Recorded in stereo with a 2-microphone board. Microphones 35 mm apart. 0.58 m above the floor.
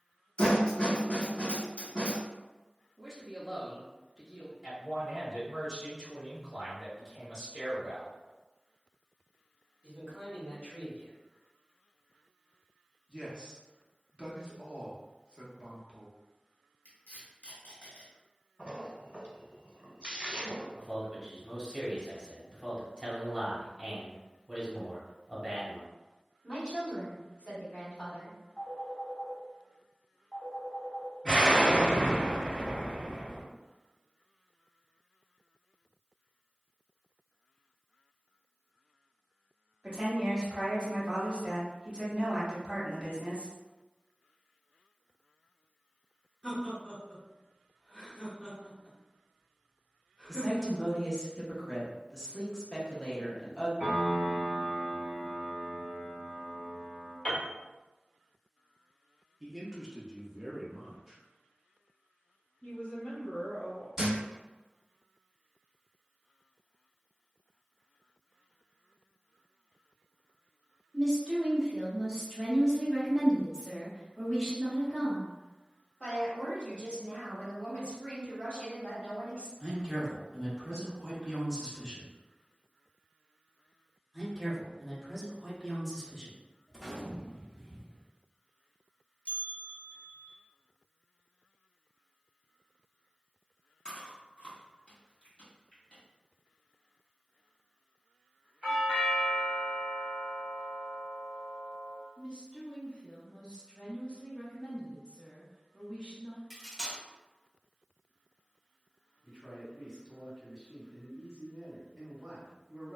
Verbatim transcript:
We wish to be alone to heal. At one end, it merged into an incline that became a stairwell. You've been climbing that tree again. Yes, that is all, said Banpo. A fault which is most serious, I said. The fault of telling a lie, and, what is more, a bad one. My children, said the grandfather. For ten years prior to my father's death, he took no active part in the business. The sanctimonious hypocrite, the sleek speculator, and ugly. He interested you very much. He was a member of... Mister Wingfield most strenuously recommended it, sir, or we should not have gone. But I ordered you just now when the woman screamed to rush in and let no one ex- I am careful, and my present quite beyond suspicion. I am careful, and my present quite beyond suspicion. Mister Wingfield most strenuously recommended it, sir, or we should not... We try at least to walk your sheep in an easy manner. In what? We're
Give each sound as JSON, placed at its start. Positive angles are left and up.
{"t": 0.4, "sound": "a snare drum", "side_deg": 30, "distance_m": 1.8}
{"t": 3.0, "sound": "a man speaking", "side_deg": 10, "distance_m": 0.6}
{"t": 4.6, "sound": "a man speaking", "side_deg": 10, "distance_m": 1.2}
{"t": 9.8, "sound": "a man speaking", "side_deg": 40, "distance_m": 1.4}
{"t": 13.1, "sound": "a man speaking", "side_deg": -25, "distance_m": 0.7}
{"t": 16.9, "sound": "tape being pulled", "side_deg": 55, "distance_m": 1.1}
{"t": 18.6, "sound": "a splash", "side_deg": -35, "distance_m": 0.9}
{"t": 20.8, "sound": "a man speaking", "side_deg": -20, "distance_m": 1.1}
{"t": 26.4, "sound": "a woman speaking", "side_deg": 25, "distance_m": 1.5}
{"t": 28.6, "sound": "a phone ringing", "side_deg": -15, "distance_m": 0.9}
{"t": 31.2, "sound": "an explosion", "side_deg": 20, "distance_m": 1.4}
{"t": 39.8, "sound": "a woman speaking", "side_deg": -25, "distance_m": 1.0}
{"t": 46.4, "sound": "laughter", "side_deg": 20, "distance_m": 1.8}
{"t": 50.3, "sound": "a woman speaking", "side_deg": 15, "distance_m": 0.8}
{"t": 53.8, "sound": "a piano", "side_deg": -35, "distance_m": 1.3}
{"t": 57.2, "sound": "a piano", "side_deg": 35, "distance_m": 1.4}
{"t": 59.4, "sound": "a man speaking", "side_deg": -5, "distance_m": 0.6}
{"t": 62.6, "sound": "a woman speaking", "side_deg": 40, "distance_m": 0.8}
{"t": 64.0, "sound": "a thud", "side_deg": -25, "distance_m": 0.9}
{"t": 70.9, "sound": "a woman speaking", "side_deg": -20, "distance_m": 0.9}
{"t": 76.0, "sound": "a woman speaking", "side_deg": 30, "distance_m": 1.3}
{"t": 79.6, "sound": "a woman speaking", "side_deg": 20, "distance_m": 0.9}
{"t": 84.1, "sound": "a woman speaking", "side_deg": 10, "distance_m": 0.8}
{"t": 86.7, "sound": "a gunshot", "side_deg": 0, "distance_m": 0.6}
{"t": 89.2, "sound": "a bell", "side_deg": 40, "distance_m": 0.8}
{"t": 93.8, "sound": "chewing", "side_deg": 35, "distance_m": 1.1}
{"t": 98.6, "sound": "a doorbell", "side_deg": 35, "distance_m": 2.0}
{"t": 102.2, "sound": "a woman speaking", "side_deg": 25, "distance_m": 0.6}
{"t": 106.5, "sound": "cutlery clinking", "side_deg": 0, "distance_m": 0.7}
{"t": 109.2, "sound": "a man speaking", "side_deg": 0, "distance_m": 1.3}